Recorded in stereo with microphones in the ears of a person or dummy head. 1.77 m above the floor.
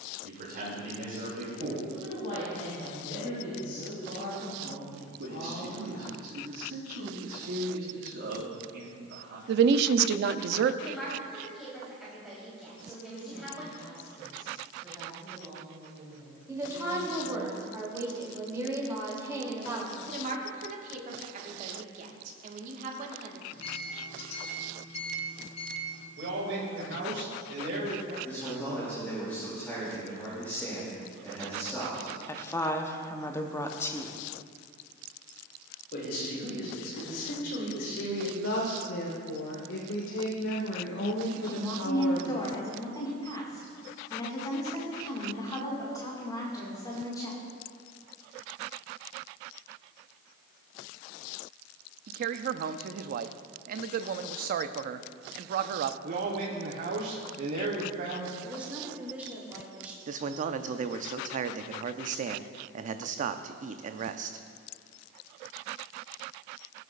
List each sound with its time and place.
0.2 s a man speaking: 65° right (ahead or behind), 2.5 m; by 1.8 s 40° right (ahead or behind), 3 m
1.9 s a woman speaking: 40° left (ahead or behind), 4 m
5.2 s a man speaking: 85° right, 4 m
9.5 s a woman speaking: 65° right (ahead or behind), 0.5 m
10.8 s a woman speaking: 5° right (ahead or behind), 4 m
12.8 s a woman speaking: 15° right (ahead or behind), 3.5 m
16.5 s a woman speaking: 15° right (ahead or behind), 3 m
20.1 s a woman speaking: 45° right (ahead or behind), 1.7 m
23.5 s a microwave: 40° left (ahead or behind), 3 m
26.2 s a man speaking: 75° right (ahead or behind), 2.5 m
28.2 s a man speaking: 5° left (ahead or behind), 2.5 m
32.3 s a woman speaking: 15° left (ahead or behind), 1.0 m
35.9 s a man speaking: 55° left (ahead or behind), 3 m
38.4 s a woman speaking: 75° left (ahead or behind), 1.4 m
41.3 s a woman speaking: 15° left (ahead or behind), 2 m
52.1 s a man speaking: 55° right (ahead or behind), 0.5 m
56.0 s a man speaking: 50° right (ahead or behind), 1.2 m
58.4 s a woman speaking: 5° right (ahead or behind), 2.5 m
60.1 s a man speaking: 50° right (ahead or behind), 0.5 m